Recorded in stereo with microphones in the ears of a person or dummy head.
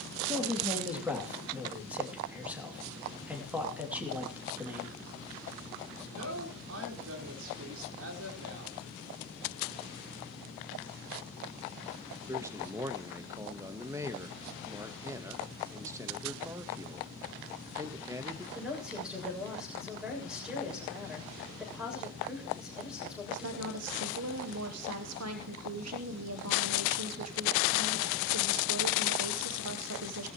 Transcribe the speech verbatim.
Sylvie's name is Ralph, Mildred said herself, and thought that she liked the name. No, I'm done with space as of now. Thursday morning, I called on the mayor, Mark Hanna, and Senator Garfield. And added the note seems to have been lost in so very mysterious a matter that positive proof of his innocence. Well, is that not a simpler and more satisfying conclusion in the abominations which we have found to disclose on the basis of our supposition?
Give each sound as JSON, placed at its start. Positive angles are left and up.
{"t": 0.3, "sound": "a man speaking", "side_deg": -10, "distance_m": 3.0}
{"t": 6.1, "sound": "a woman speaking", "side_deg": -80, "distance_m": 4.0}
{"t": 12.3, "sound": "a man speaking", "side_deg": -20, "distance_m": 1.3}
{"t": 18.5, "sound": "a woman speaking", "side_deg": -5, "distance_m": 7.0}
{"t": 23.3, "sound": "a woman speaking", "side_deg": -85, "distance_m": 1.1}